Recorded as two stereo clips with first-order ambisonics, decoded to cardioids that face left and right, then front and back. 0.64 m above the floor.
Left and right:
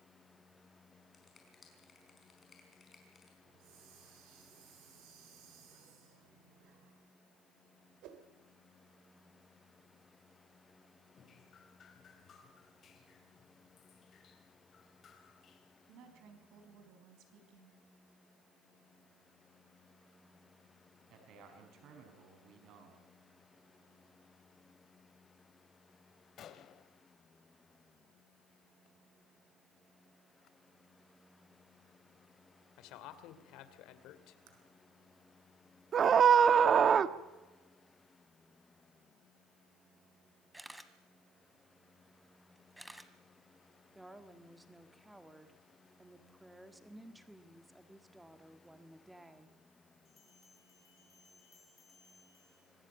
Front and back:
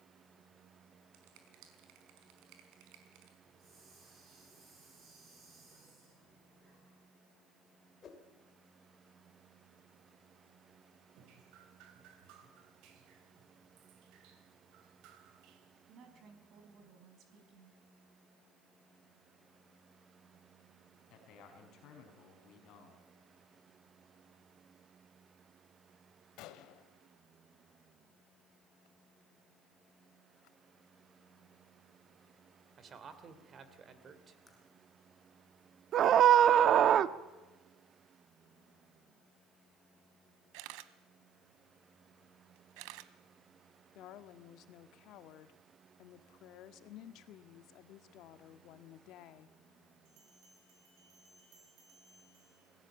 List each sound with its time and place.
1.1 s a finger snap: 160° left, 5 m
3.4 s a hiss: 115° right, 8.5 m
8.0 s a whoosh: 60° right, 3 m
11.1 s dripping: 155° left, 3.5 m
15.9 s a woman speaking: 130° right, 5 m
21.1 s a man speaking: 45° right, 5.5 m
26.4 s a gunshot: 35° left, 1.3 m
32.8 s a man speaking: 120° left, 2.5 m
34.5 s a crack: 80° right, 4 m
35.9 s a scream: 145° right, 1.0 m
40.5 s a camera shutter: 175° right, 1.2 m
44.0 s a woman speaking: 5° right, 1.6 m
50.0 s a bell: 150° left, 8.5 m